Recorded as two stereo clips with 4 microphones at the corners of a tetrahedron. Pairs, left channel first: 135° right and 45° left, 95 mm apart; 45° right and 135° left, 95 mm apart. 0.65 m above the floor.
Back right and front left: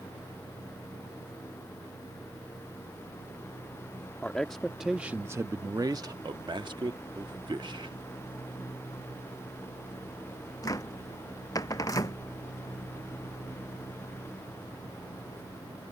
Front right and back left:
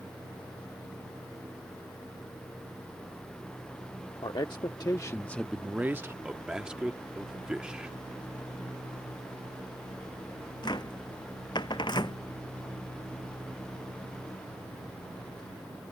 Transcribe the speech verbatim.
Our expectations had been raised. A basket of fish.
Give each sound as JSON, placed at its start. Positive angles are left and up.
{"t": 4.2, "sound": "a man speaking", "azimuth_deg": -55}
{"t": 6.2, "sound": "a man speaking", "azimuth_deg": 55}
{"t": 10.6, "sound": "a cupboard door", "azimuth_deg": -85}